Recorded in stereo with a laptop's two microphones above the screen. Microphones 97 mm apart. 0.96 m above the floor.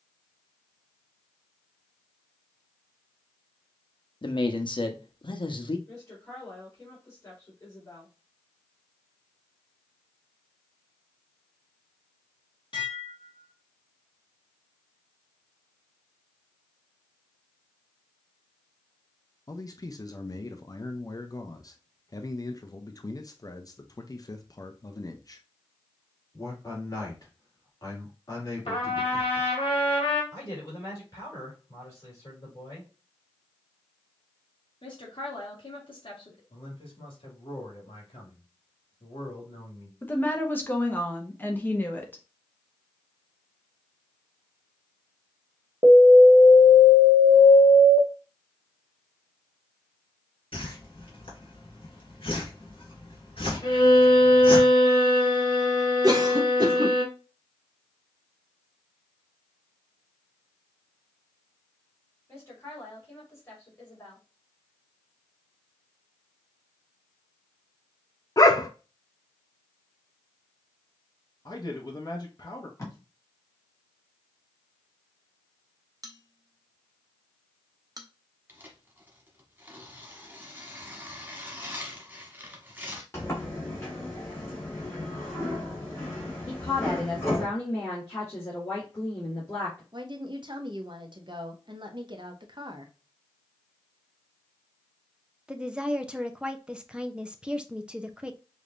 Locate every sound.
4.2 s a man speaking: 55° left (ahead or behind), 1.0 m
5.9 s a woman speaking: 30° left (ahead or behind), 2.5 m
12.7 s dishes clattering: 55° left (ahead or behind), 2 m
19.5 s a man speaking: 40° left (ahead or behind), 0.7 m
26.3 s a man speaking: 45° left (ahead or behind), 2.5 m
28.7 s a trumpet: 70° left (ahead or behind), 2 m
30.3 s a man speaking: 35° left (ahead or behind), 3 m
34.8 s a woman speaking: 60° left (ahead or behind), 1.9 m
36.5 s a man speaking: 70° left (ahead or behind), 2 m
40.0 s a woman speaking: 20° left (ahead or behind), 0.8 m
45.8 s an alarm: 60° right (ahead or behind), 1.1 m
50.5 s a whoosh: 65° left (ahead or behind), 3.5 m
53.6 s a violin: 55° left (ahead or behind), 2.5 m
56.0 s a cough: 40° right (ahead or behind), 0.9 m
62.3 s a woman speaking: 30° left (ahead or behind), 3 m
68.4 s a dog barking: 40° left (ahead or behind), 0.6 m
71.5 s a man speaking: 40° left (ahead or behind), 1.0 m
72.8 s tape being pulled: 30° left (ahead or behind), 1.3 m
76.0 s a bell: 40° right (ahead or behind), 0.7 m
78.5 s tearing paper: 20° right (ahead or behind), 1.1 m
83.1 s a sliding door: 25° left (ahead or behind), 1.6 m
86.5 s a woman speaking: 30° left (ahead or behind), 1.9 m
89.9 s a woman speaking: 50° right (ahead or behind), 0.9 m
95.5 s a woman speaking: 10° right (ahead or behind), 0.6 m